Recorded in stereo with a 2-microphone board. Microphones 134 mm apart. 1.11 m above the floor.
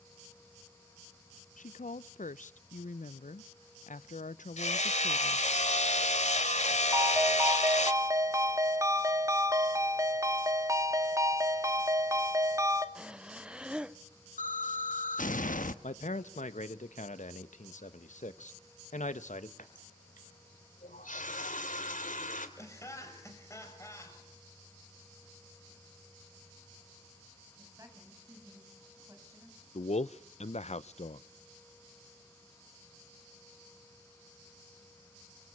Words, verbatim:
She called first, you remember, after our trouble with the children. My parents migrated to Canada in eighteen seventy-six, and I decided... The Wolf and the House Dog.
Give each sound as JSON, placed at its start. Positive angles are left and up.
{"t": 1.6, "sound": "a woman speaking", "side_deg": 70, "distance_m": 0.5}
{"t": 4.6, "sound": "hammering", "side_deg": 60, "distance_m": 1.5}
{"t": 6.9, "sound": "a ringtone", "side_deg": -25, "distance_m": 1.6}
{"t": 12.9, "sound": "breathing", "side_deg": -10, "distance_m": 0.7}
{"t": 14.4, "sound": "an explosion", "side_deg": 90, "distance_m": 1.3}
{"t": 15.8, "sound": "a man speaking", "side_deg": 70, "distance_m": 1.3}
{"t": 19.6, "sound": "a running tap", "side_deg": 80, "distance_m": 2.5}
{"t": 22.6, "sound": "laughter", "side_deg": 20, "distance_m": 4.5}
{"t": 27.6, "sound": "a woman speaking", "side_deg": -25, "distance_m": 8.0}
{"t": 29.8, "sound": "a man speaking", "side_deg": 55, "distance_m": 0.7}